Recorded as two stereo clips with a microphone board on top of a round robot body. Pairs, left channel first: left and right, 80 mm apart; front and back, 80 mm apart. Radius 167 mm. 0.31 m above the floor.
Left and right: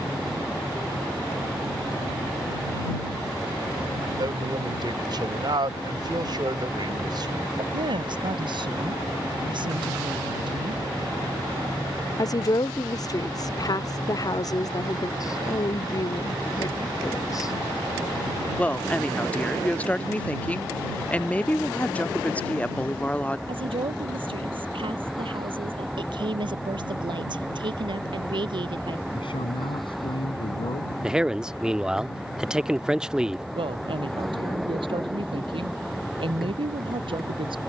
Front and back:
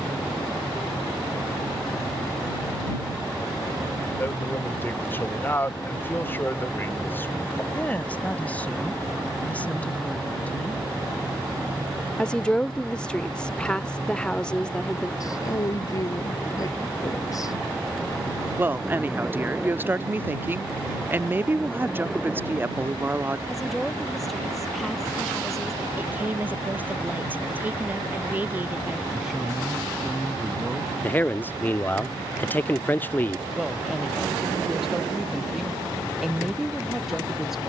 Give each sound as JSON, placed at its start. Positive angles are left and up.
{"t": 4.2, "sound": "a man speaking", "azimuth_deg": -65}
{"t": 7.7, "sound": "a woman speaking", "azimuth_deg": -75}
{"t": 12.2, "sound": "a woman speaking", "azimuth_deg": 75}
{"t": 15.2, "sound": "a woman speaking", "azimuth_deg": 45}
{"t": 18.6, "sound": "a woman speaking", "azimuth_deg": 145}
{"t": 23.5, "sound": "a woman speaking", "azimuth_deg": -90}
{"t": 26.0, "sound": "a woman speaking", "azimuth_deg": -110}
{"t": 29.1, "sound": "a man speaking", "azimuth_deg": 95}
{"t": 31.0, "sound": "a man speaking", "azimuth_deg": -20}
{"t": 33.5, "sound": "a woman speaking", "azimuth_deg": -95}